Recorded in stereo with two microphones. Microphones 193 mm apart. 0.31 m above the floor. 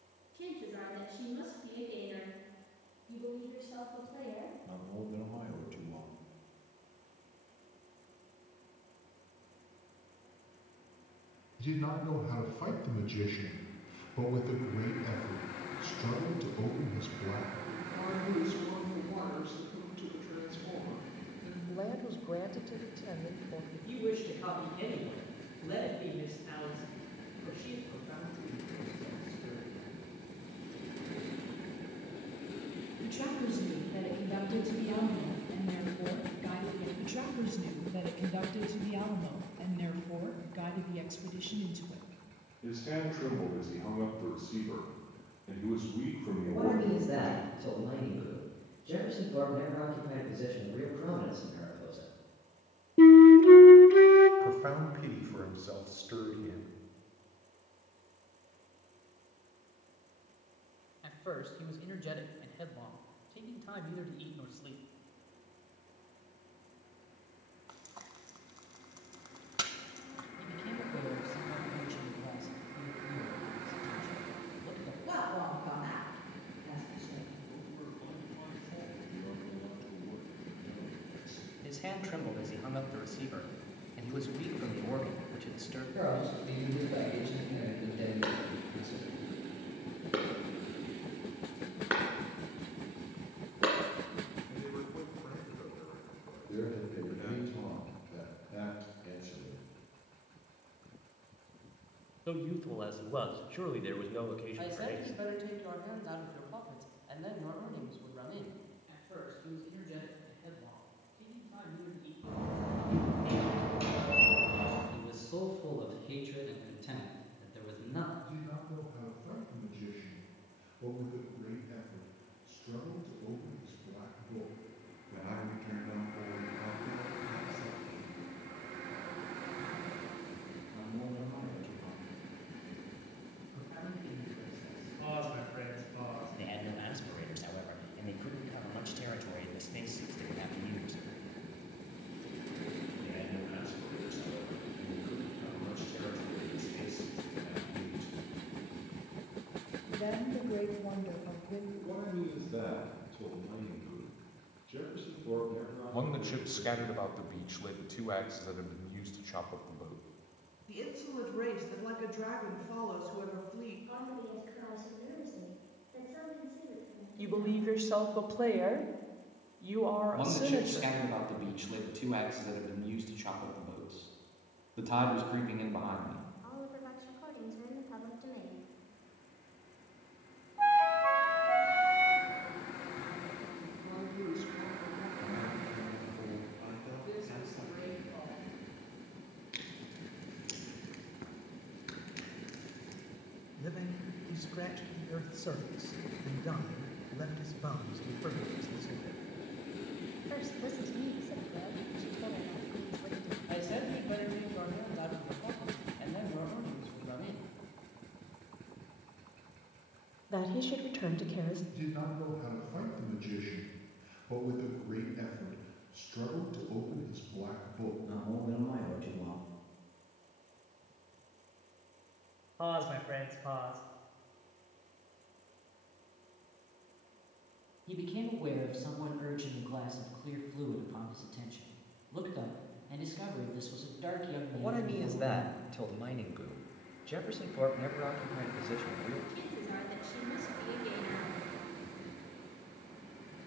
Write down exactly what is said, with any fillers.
Chances are that she must be a gainer. You believe yourself a player? I've only been a Ohio too long. He did not know how to fight the magician, but with a great effort, struggled to open his black. Hardwood swung the wires that moved to the transformer, and land was granted to the attendant for. If you wish to copy anyone, let it be Miss Allison, for she is profoundly expert. The trackers knew that it conducted to the Alamo, and therefore guided the. The trackers knew that it conducted to the Alamo, and therefore guided the expedition into it. His hand trembled as he hung up the receiver, and he was weak from the. What I mean is that, till ninety grew, Jefferson Thorpe never occupied a position of real prominence in Mariposa. Profound pity for himself stirred him. At first, he was energetic and headlong, taking time neither to eat nor sleep. He became aware of some recognition of less and clear clear of his attention. Look at the platform come out. That's the same. His hand trembled as he hung up the receiver, and he was weak from the organ, which had stirred. Charles, leaving his baggage in Connecticut, then considered. There had been many talk that Pat answered it. So youthful as he was, surely there was no occasion I for haste. I said you better take your hands out of your pockets, and then your earnings would run in. At first, he was energetic and headlong, taking time neither to eat. He was so full of hatred and contempt that there was nothing. He did not know how to fight the magician, but with a great effort, struggled to open his black book. When I returned on board, I felt accepted. I'm more than I to come. Preparing in the process. Pause, my friends, pause. They had no aspirators, however, and they couldn't cover much territory in the spacesuits they would have to use. They had no aspirators, however, and they couldn't cover much territory in the spacesuits they would have to use. Then the great wonder of wind. What I mean is that, till lightning grew, Jefferson Thorpe never. Among the chips scattered about the beach lay the two axes that had been used to chop up the boat. The insolent race that like a dragon follows whoever flees. Armadius cries so nervously that some consider it. You believe yourself a player? You are a citizen. Among the chips scattered about the beach lay the two axes that had been used to chop up the boats. The tide was creeping in behind me. All of the Rex recordings are in the public domain. Living, he scratched the earth's surface, and dying, left his bones to fertilize the soil. First, listen to me, said Grub. She told her about the Queen's wickedness. I said you'd better take your hands out of your pockets, and then your earnings would run in. That he should return to Karis. He did not know how to fight the magician, but with a great effort, struggled to open his black book. Not more than a mile or two long. Pause, my friends, pause. He became aware of someone urging a glass of clear fluid upon his attention, looked up, and discovered this was a dark young man. What I mean is that, till the mining boom, Jefferson Thorpe never occupied a position of real. Chances are that she must be a gainer.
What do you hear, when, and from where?
0.3 s a woman speaking: 70° right (ahead or behind), 5.5 m
3.1 s a woman speaking: 20° left (ahead or behind), 6 m
4.7 s a man speaking: 45° right (ahead or behind), 2 m
11.6 s a man speaking: 40° left (ahead or behind), 1.9 m
17.7 s a woman speaking: 60° right (ahead or behind), 6 m
21.7 s a woman speaking: 25° left (ahead or behind), 0.9 m
23.7 s a woman speaking: 10° left (ahead or behind), 4 m
27.9 s a man speaking: 25° right (ahead or behind), 5 m
33.0 s a woman speaking: 45° left (ahead or behind), 1.9 m
37.0 s a woman speaking: 45° right (ahead or behind), 1.4 m
42.6 s a man speaking: 5° left (ahead or behind), 6 m
46.5 s a man speaking: 20° right (ahead or behind), 5 m
53.0 s a flute: 65° left (ahead or behind), 0.6 m
54.4 s a man speaking: 15° right (ahead or behind), 1.9 m
61.0 s a man speaking: 30° left (ahead or behind), 1.0 m
67.7 s frying: 20° right (ahead or behind), 0.8 m
70.4 s a man speaking: 35° left (ahead or behind), 1.7 m
75.0 s a woman speaking: 55° right (ahead or behind), 6 m
77.5 s a man speaking: 45° left (ahead or behind), 2.5 m
81.6 s a man speaking: centre (ahead or behind), 1.9 m
86.0 s a man speaking: 65° right (ahead or behind), 6 m
88.2 s a clap: 10° right (ahead or behind), 2.5 m
94.5 s a man speaking: 20° left (ahead or behind), 3 m
96.3 s a man speaking: 10° left (ahead or behind), 6.5 m
102.3 s a man speaking: 5° left (ahead or behind), 1.1 m
104.6 s a woman speaking: 25° right (ahead or behind), 2.0 m
108.9 s a man speaking: 35° right (ahead or behind), 6 m
112.2 s a door slam: 35° right (ahead or behind), 3 m
114.9 s a man speaking: 30° left (ahead or behind), 2.5 m
118.2 s a man speaking: 65° right (ahead or behind), 3.5 m
125.1 s a man speaking: 50° right (ahead or behind), 3 m
130.7 s a man speaking: 30° right (ahead or behind), 4 m
133.5 s a man speaking: 55° right (ahead or behind), 3 m
135.0 s a man speaking: 65° right (ahead or behind), 3.5 m
136.4 s a man speaking: 45° left (ahead or behind), 1.4 m
143.0 s a man speaking: 15° left (ahead or behind), 5.5 m
149.9 s a woman speaking: 40° left (ahead or behind), 1.3 m
151.7 s a man speaking: 30° right (ahead or behind), 4 m
155.9 s a man speaking: 20° left (ahead or behind), 1.0 m
160.7 s a woman speaking: 55° left (ahead or behind), 2 m
163.9 s a woman speaking: 70° right (ahead or behind), 4 m
167.2 s a woman speaking: 15° right (ahead or behind), 0.9 m
170.2 s a man speaking: 40° right (ahead or behind), 1.7 m
176.4 s a woman speaking: 20° left (ahead or behind), 1.9 m
180.6 s a flute: 10° right (ahead or behind), 0.6 m
183.6 s a woman speaking: 60° right (ahead or behind), 2.5 m
185.2 s a man speaking: 65° right (ahead or behind), 5.5 m
187.0 s a woman speaking: 20° left (ahead or behind), 4 m
189.5 s tearing paper: 55° left (ahead or behind), 1.2 m
193.6 s a man speaking: 20° left (ahead or behind), 1.1 m
200.3 s a woman speaking: 20° left (ahead or behind), 1.4 m
203.5 s a woman speaking: 40° left (ahead or behind), 1.7 m
210.3 s a woman speaking: 25° left (ahead or behind), 1.0 m
211.7 s a man speaking: 50° right (ahead or behind), 2 m
218.1 s a man speaking: 10° left (ahead or behind), 5 m
222.6 s a man speaking: 15° right (ahead or behind), 1.0 m
227.9 s a man speaking: 30° right (ahead or behind), 2 m
234.5 s a man speaking: 5° left (ahead or behind), 1.3 m
239.3 s a woman speaking: 60° left (ahead or behind), 2.5 m